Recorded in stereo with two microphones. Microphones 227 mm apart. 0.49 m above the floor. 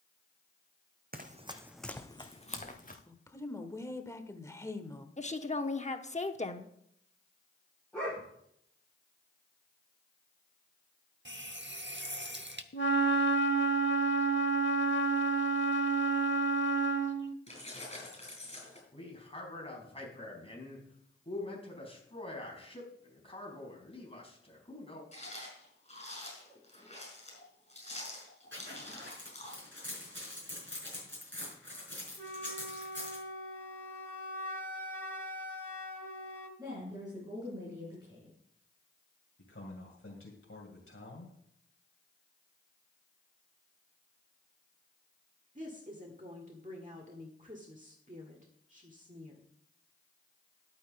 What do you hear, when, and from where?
1.1 s running footsteps: 45° right (ahead or behind), 1.1 m; by 3.0 s 40° left (ahead or behind), 2 m
3.1 s a woman speaking: 15° left (ahead or behind), 1.2 m
5.2 s a woman speaking: 30° left (ahead or behind), 0.9 m
7.9 s a dog barking: 5° left (ahead or behind), 8 m
11.2 s a running tap: 55° right (ahead or behind), 0.9 m
12.7 s a flute: 55° left (ahead or behind), 0.7 m
17.5 s keys jangling: 25° left (ahead or behind), 6 m
18.9 s a man speaking: 25° left (ahead or behind), 4.5 m
25.1 s chewing: 30° left (ahead or behind), 6 m
28.5 s a zipper: 55° right (ahead or behind), 5.5 m
32.2 s a flute: 45° right (ahead or behind), 1.8 m
36.6 s a woman speaking: 20° right (ahead or behind), 5.5 m
39.4 s a man speaking: 70° left (ahead or behind), 2.5 m
45.5 s a woman speaking: 35° right (ahead or behind), 1.5 m